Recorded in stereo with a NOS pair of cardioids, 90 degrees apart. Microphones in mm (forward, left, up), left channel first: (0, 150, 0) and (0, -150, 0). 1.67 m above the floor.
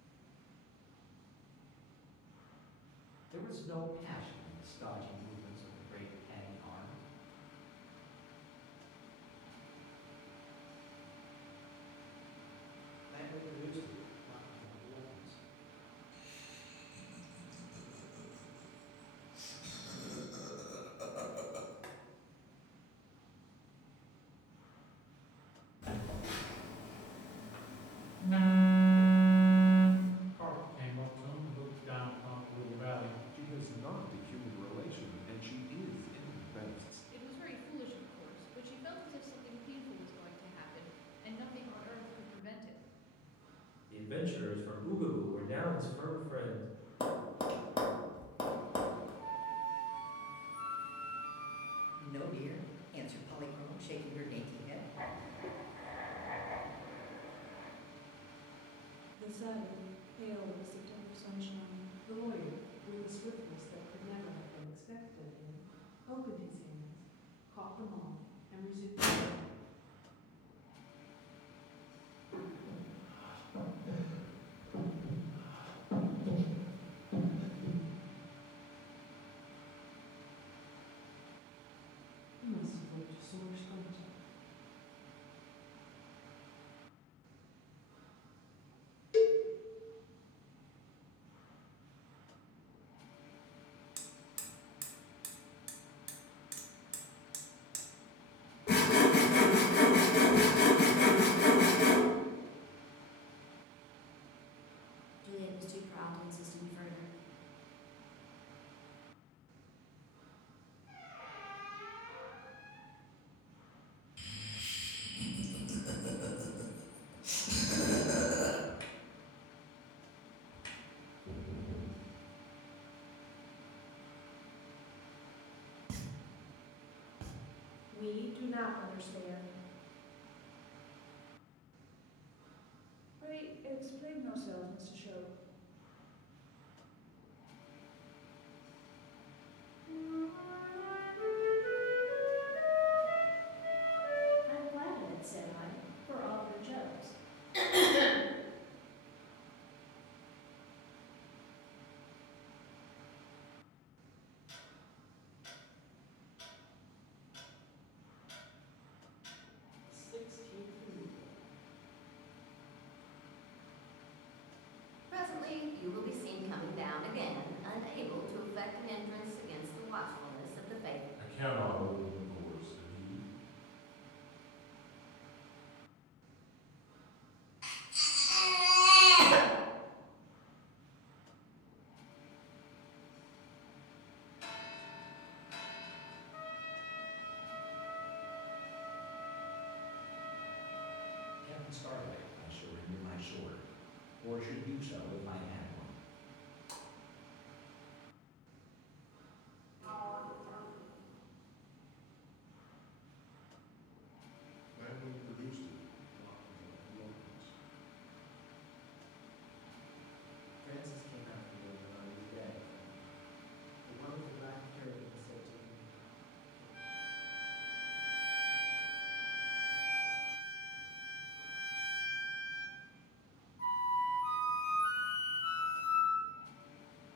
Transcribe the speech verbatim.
There was no passion in the stodgy movements of the great hanging arm. That was produced it, not the weapons. Carl came up to him and looked down upon the little valley. She has not the human relation, and she is in Venice. It was very foolish, of course, but she felt as if something painful was going to happen, and nothing on earth could prevent it. The adventurers from Boogaloo were now his firm friend. No, dear, answered Polychrome, shaking her dainty head. The saddle, pale with September sunshine, the lawyer, with a swiftness that could never have been expected of him, opened his hands, caught them all, and resumed the journey. You must have looked so much fun. Juliet was too proud to insist any further. We do not understand. Pray explain yourself, Mister Shaw. I'm glad of it, said I, for all your jokes. Presently, you will be seen coming down again, unable to effect an entrance against the watchfulness of the faithful. I cannot open the doors, said he. Captain Starlight, I shall render my sword, or should do so if I had one. That when you produced it, Francis came out from the when I was dead. The one with the black turban said to me,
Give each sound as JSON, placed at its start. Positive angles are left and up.
{"t": 3.3, "sound": "a man speaking", "azimuth_deg": 45, "distance_m": 1.2}
{"t": 13.1, "sound": "a man speaking", "azimuth_deg": 60, "distance_m": 1.6}
{"t": 16.1, "sound": "laughter", "azimuth_deg": 25, "distance_m": 1.9}
{"t": 21.8, "sound": "boiling", "azimuth_deg": -5, "distance_m": 1.0}
{"t": 25.8, "sound": "a phone buzzing", "azimuth_deg": 35, "distance_m": 1.0}
{"t": 30.4, "sound": "a man speaking", "azimuth_deg": 55, "distance_m": 1.9}
{"t": 33.3, "sound": "a man speaking", "azimuth_deg": 5, "distance_m": 0.6}
{"t": 37.1, "sound": "a woman speaking", "azimuth_deg": 30, "distance_m": 0.6}
{"t": 43.9, "sound": "a man speaking", "azimuth_deg": 25, "distance_m": 1.4}
{"t": 47.0, "sound": "tapping", "azimuth_deg": 20, "distance_m": 0.7}
{"t": 49.2, "sound": "a flute", "azimuth_deg": 15, "distance_m": 1.7}
{"t": 52.0, "sound": "a man speaking", "azimuth_deg": 35, "distance_m": 0.8}
{"t": 55.0, "sound": "writing", "azimuth_deg": 15, "distance_m": 1.1}
{"t": 59.1, "sound": "a woman speaking", "azimuth_deg": -55, "distance_m": 0.7}
{"t": 62.1, "sound": "a woman speaking", "azimuth_deg": 55, "distance_m": 0.8}
{"t": 69.0, "sound": "a whoosh", "azimuth_deg": 55, "distance_m": 0.7}
{"t": 72.3, "sound": "breathing", "azimuth_deg": 55, "distance_m": 1.5}
{"t": 82.4, "sound": "a woman speaking", "azimuth_deg": 65, "distance_m": 0.6}
{"t": 89.1, "sound": "a cowbell", "azimuth_deg": 40, "distance_m": 0.9}
{"t": 94.0, "sound": "hammering", "azimuth_deg": -45, "distance_m": 0.8}
{"t": 98.7, "sound": "sawing", "azimuth_deg": 35, "distance_m": 0.5}
{"t": 105.2, "sound": "a woman speaking", "azimuth_deg": 60, "distance_m": 0.7}
{"t": 110.9, "sound": "a squeak", "azimuth_deg": 65, "distance_m": 1.8}
{"t": 114.2, "sound": "laughter", "azimuth_deg": 65, "distance_m": 1.6}
{"t": 118.7, "sound": "a crack", "azimuth_deg": 15, "distance_m": 0.7}
{"t": 121.2, "sound": "knocking", "azimuth_deg": 60, "distance_m": 1.4}
{"t": 125.9, "sound": "a pop", "azimuth_deg": -60, "distance_m": 0.5}
{"t": 127.9, "sound": "a woman speaking", "azimuth_deg": 40, "distance_m": 1.0}
{"t": 133.2, "sound": "a woman speaking", "azimuth_deg": -25, "distance_m": 0.7}
{"t": 139.9, "sound": "a flute", "azimuth_deg": 45, "distance_m": 1.6}
{"t": 144.5, "sound": "a woman speaking", "azimuth_deg": 25, "distance_m": 1.0}
{"t": 147.5, "sound": "throat clearing", "azimuth_deg": 35, "distance_m": 1.5}
{"t": 154.5, "sound": "ticking", "azimuth_deg": 55, "distance_m": 1.2}
{"t": 159.9, "sound": "a man speaking", "azimuth_deg": 20, "distance_m": 1.3}
{"t": 165.1, "sound": "a woman speaking", "azimuth_deg": -55, "distance_m": 0.8}
{"t": 171.2, "sound": "a man speaking", "azimuth_deg": 65, "distance_m": 1.8}
{"t": 177.6, "sound": "a baby crying", "azimuth_deg": 65, "distance_m": 2.0}
{"t": 179.2, "sound": "a cough", "azimuth_deg": -65, "distance_m": 0.5}
{"t": 184.4, "sound": "a bell", "azimuth_deg": 65, "distance_m": 0.7}
{"t": 186.3, "sound": "a trumpet", "azimuth_deg": 40, "distance_m": 0.7}
{"t": 191.4, "sound": "a man speaking", "azimuth_deg": 30, "distance_m": 1.0}
{"t": 196.7, "sound": "a splash", "azimuth_deg": 35, "distance_m": 1.6}
{"t": 199.8, "sound": "a sliding door", "azimuth_deg": -30, "distance_m": 0.5}
{"t": 204.8, "sound": "a man speaking", "azimuth_deg": 30, "distance_m": 0.8}
{"t": 210.6, "sound": "a man speaking", "azimuth_deg": 40, "distance_m": 1.1}
{"t": 216.7, "sound": "a violin", "azimuth_deg": 30, "distance_m": 1.4}
{"t": 223.6, "sound": "a flute", "azimuth_deg": 35, "distance_m": 0.9}